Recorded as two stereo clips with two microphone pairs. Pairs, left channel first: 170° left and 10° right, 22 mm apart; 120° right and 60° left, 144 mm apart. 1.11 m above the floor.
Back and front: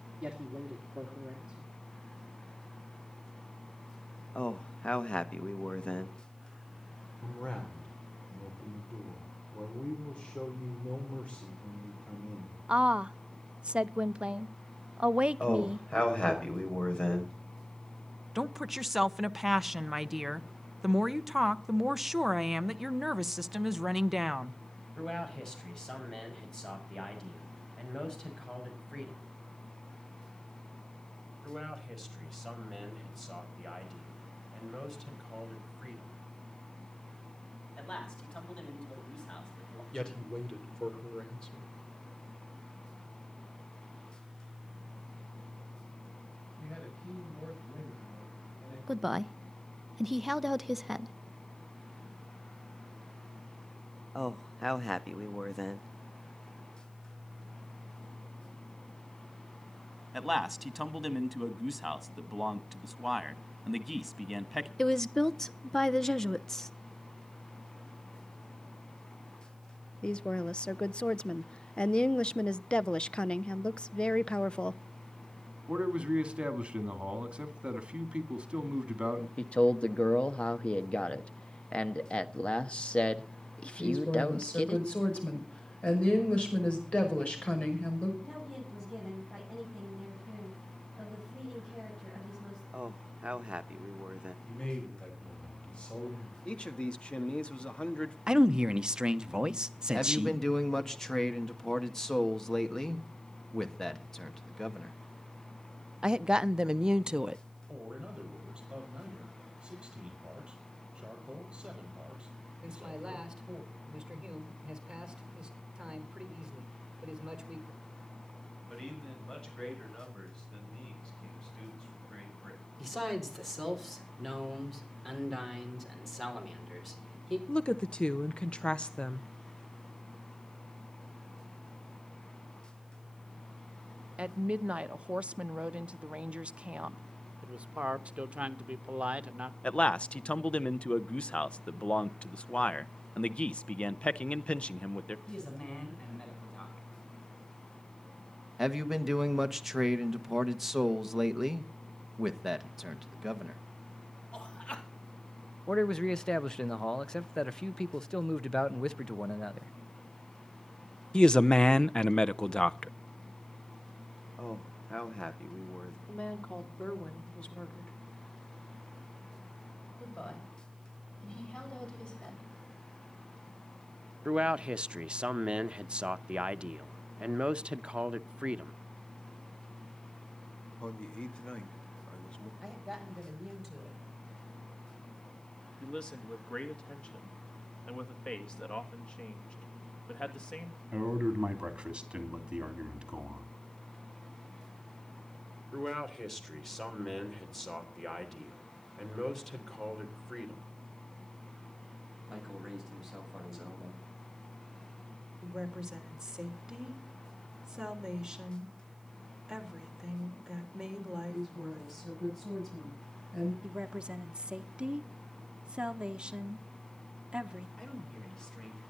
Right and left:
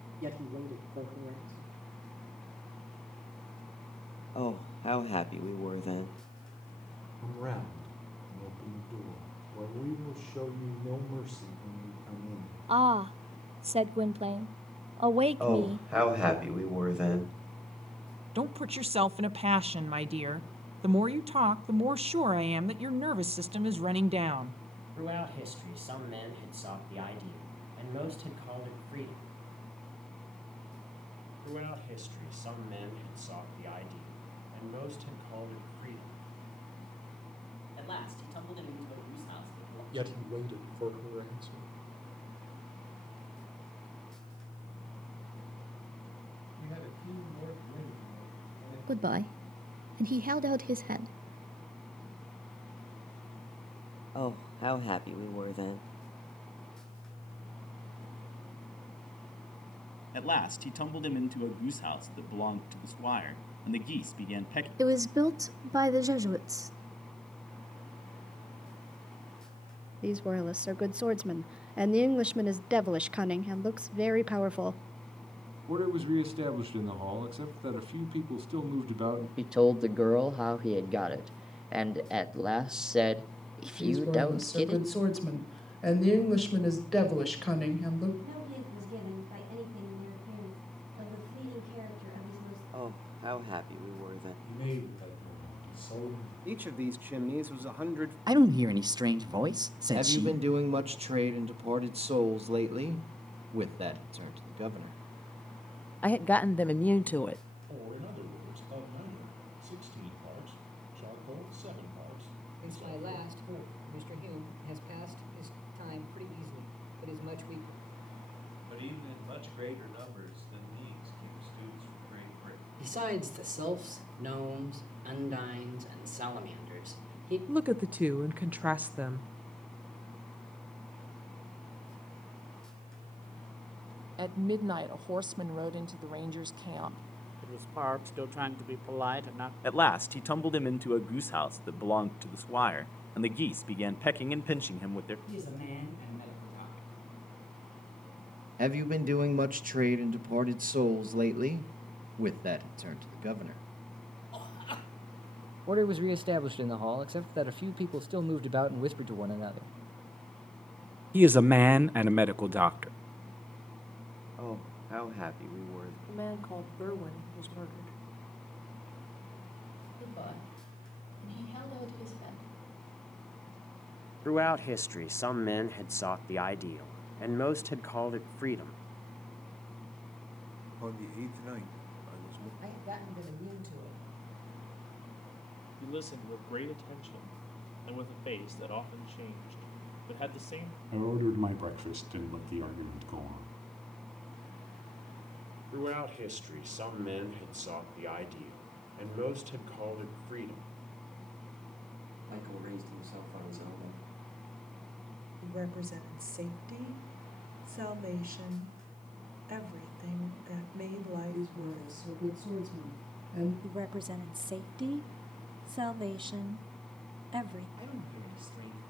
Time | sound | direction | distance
0.2 | a man speaking | 45° left | 2.5 m
4.3 | a man speaking | 165° right | 1.0 m
7.2 | a man speaking | 155° left | 3.5 m
12.7 | a woman speaking | 20° left | 0.7 m
15.4 | a man speaking | 145° left | 5 m
18.4 | a woman speaking | 60° left | 0.8 m
25.0 | a man speaking | 110° left | 6 m
31.4 | a man speaking | 95° left | 5 m
37.8 | a man speaking | 165° right | 9 m
39.9 | a man speaking | 120° left | 4 m
46.6 | a man speaking | straight behind | 7.5 m
48.9 | a woman speaking | 70° left | 0.5 m
54.1 | a man speaking | 115° right | 0.8 m
60.1 | a man speaking | 100° right | 1.3 m
64.8 | a woman speaking | 115° left | 0.8 m
70.0 | a woman speaking | 140° left | 0.5 m
75.7 | a man speaking | 15° left | 2 m
79.4 | a man speaking | 145° left | 1.2 m
83.8 | a woman speaking | 150° left | 6 m
88.2 | a woman speaking | 90° left | 9.5 m
92.7 | a man speaking | 10° left | 1.1 m
94.5 | a man speaking | 170° right | 5 m
96.5 | a man speaking | 140° left | 1.7 m
98.3 | a man speaking | 15° left | 0.9 m
99.9 | a man speaking | 105° left | 1.9 m
106.0 | a woman speaking | 40° right | 0.5 m
107.7 | a man speaking | 30° left | 5.5 m
112.6 | a man speaking | 45° left | 4.5 m
118.7 | a man speaking | 115° left | 7 m
122.8 | a man speaking | 85° left | 4.5 m
127.5 | a woman speaking | 140° left | 0.8 m
134.2 | a woman speaking | 5° left | 0.8 m
137.4 | a man speaking | 10° right | 0.9 m
139.6 | a man speaking | 165° left | 0.6 m
145.3 | a man speaking | 150° right | 9 m
148.6 | a man speaking | 65° left | 1.4 m
154.3 | a man speaking | 175° right | 3 m
155.7 | a man speaking | 115° left | 0.9 m
161.1 | a man speaking | 135° left | 0.6 m
164.4 | a man speaking | 140° left | 1.0 m
166.1 | a woman speaking | 165° left | 2 m
170.0 | a woman speaking | 165° right | 7 m
174.2 | a man speaking | 45° right | 0.6 m
180.8 | a man speaking | 135° left | 1.7 m
182.6 | a woman speaking | 80° left | 5.5 m
185.8 | a man speaking | 165° right | 2 m
190.9 | a man speaking | 25° left | 3 m
195.7 | a man speaking | 95° left | 3.5 m
202.3 | a man speaking | 70° left | 9 m
205.4 | a woman speaking | 55° left | 3.5 m
211.3 | a woman speaking | 90° left | 7 m
213.6 | a woman speaking | 15° left | 1.1 m
217.8 | a man speaking | 115° left | 5 m